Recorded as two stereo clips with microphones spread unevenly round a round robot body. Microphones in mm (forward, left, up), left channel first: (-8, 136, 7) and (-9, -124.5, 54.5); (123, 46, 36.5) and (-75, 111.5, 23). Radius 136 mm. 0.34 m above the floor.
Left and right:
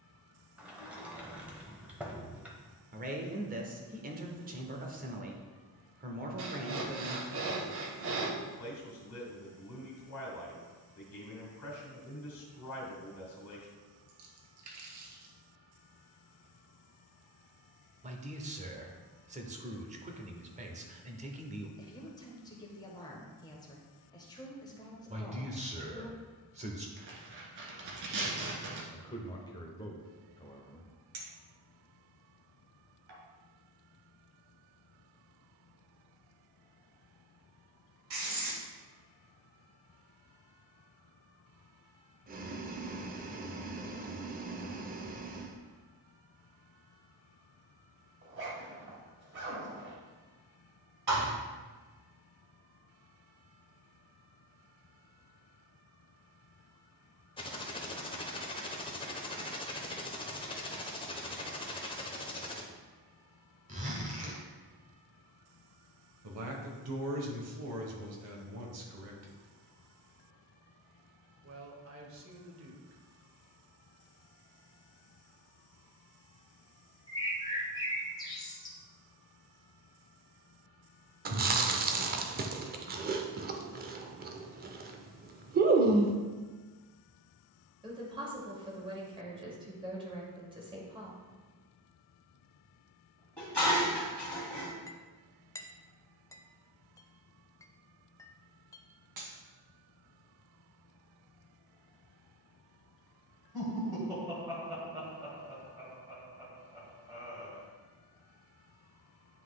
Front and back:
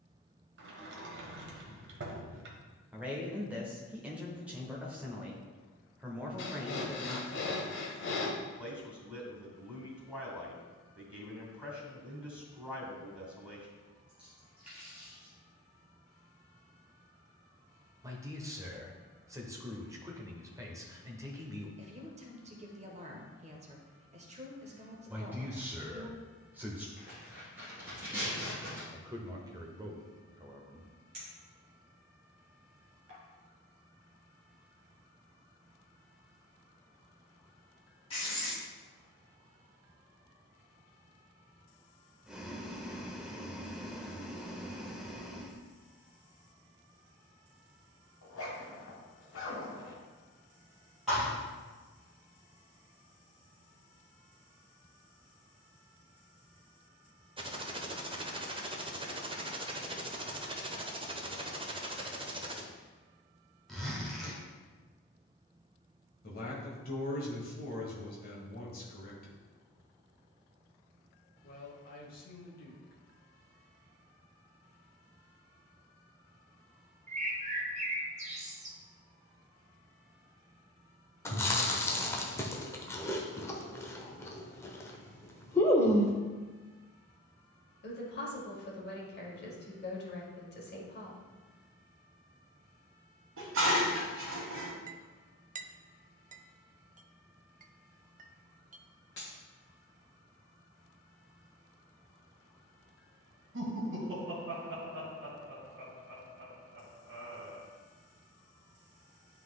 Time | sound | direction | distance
0.6 | a sliding door | straight behind | 1.0 m
2.9 | a man speaking | 130° right | 0.9 m
6.4 | breathing | 50° right | 0.9 m
8.4 | a man speaking | 75° left | 2 m
14.1 | a splash | 110° right | 1.4 m
18.0 | a man speaking | 145° right | 0.9 m
21.8 | a woman speaking | 140° left | 1.2 m
25.1 | a man speaking | 140° right | 0.9 m
27.0 | tearing paper | 115° right | 1.7 m
28.9 | a man speaking | 120° left | 0.9 m
31.1 | a clink | 135° right | 2 m
38.1 | writing | 85° right | 2 m
42.3 | boiling | 125° right | 0.7 m
48.2 | a zipper | 40° right | 2 m
51.1 | a thud | 105° right | 3 m
57.4 | typing on a keyboard | 125° left | 1.0 m
63.7 | a zipper | 120° right | 1.4 m
66.2 | a man speaking | 65° right | 1.4 m
71.4 | a man speaking | 60° right | 1.3 m
77.1 | a bird | 140° left | 1.4 m
81.2 | chewing | 85° right | 0.7 m
87.8 | a woman speaking | 15° right | 1.8 m
93.4 | dishes clattering | 170° left | 2 m
94.9 | a clink | 150° left | 0.5 m
99.2 | a dropped coin | 70° right | 2 m
103.5 | laughter | 170° right | 2.0 m